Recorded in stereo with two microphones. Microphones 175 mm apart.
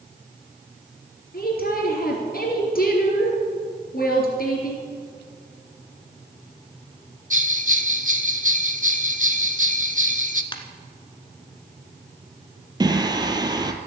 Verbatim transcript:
Ain't I to have any dinner?" wailed Davy.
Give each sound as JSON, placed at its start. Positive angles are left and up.
{"t": 1.3, "sound": "a woman speaking", "side_deg": 60, "distance_m": 3.0}
{"t": 7.3, "sound": "a bell", "side_deg": -50, "distance_m": 0.6}
{"t": 10.5, "sound": "a ringtone", "side_deg": 30, "distance_m": 1.1}
{"t": 12.8, "sound": "singing", "side_deg": -25, "distance_m": 1.0}